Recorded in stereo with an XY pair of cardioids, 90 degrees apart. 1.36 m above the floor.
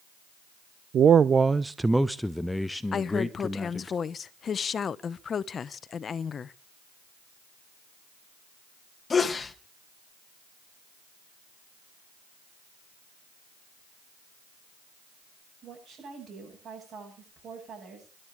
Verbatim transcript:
War was, to most of the nation, I heard Potan's voice, his shout of protest and anger. What should I do if I saw his poor feathers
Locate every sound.
0.9 s a man speaking: 65° right, 0.6 m; by 3.9 s 20° left, 2 m
2.9 s a woman speaking: 50° left, 1.0 m
9.1 s a sneeze: 35° left, 2.0 m
15.6 s a woman speaking: 55° right, 10 m